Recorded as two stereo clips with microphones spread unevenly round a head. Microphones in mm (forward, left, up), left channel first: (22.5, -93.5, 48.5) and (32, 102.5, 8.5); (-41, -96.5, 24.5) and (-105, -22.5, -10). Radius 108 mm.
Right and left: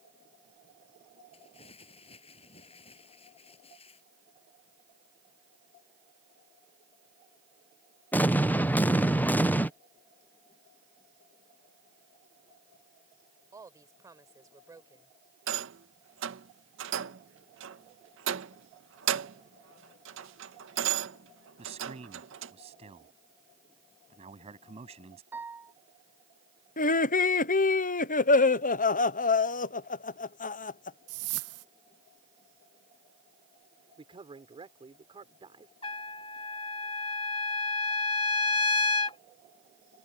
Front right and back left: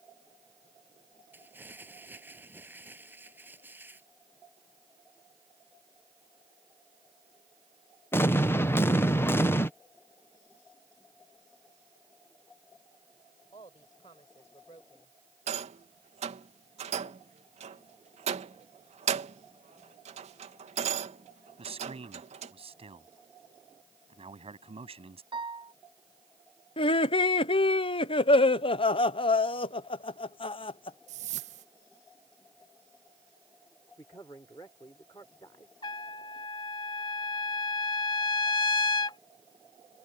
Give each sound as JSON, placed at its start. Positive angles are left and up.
{"t": 1.3, "sound": "crumpling", "azimuth_deg": -155}
{"t": 8.1, "sound": "an explosion", "azimuth_deg": -30}
{"t": 13.5, "sound": "a woman speaking", "azimuth_deg": 10}
{"t": 15.5, "sound": "a rattle", "azimuth_deg": 120}
{"t": 21.6, "sound": "a man speaking", "azimuth_deg": 150}
{"t": 25.3, "sound": "a piano", "azimuth_deg": 170}
{"t": 26.8, "sound": "laughter", "azimuth_deg": -50}
{"t": 31.1, "sound": "a whoosh", "azimuth_deg": 115}
{"t": 34.0, "sound": "a man speaking", "azimuth_deg": 20}
{"t": 35.8, "sound": "a trumpet", "azimuth_deg": -40}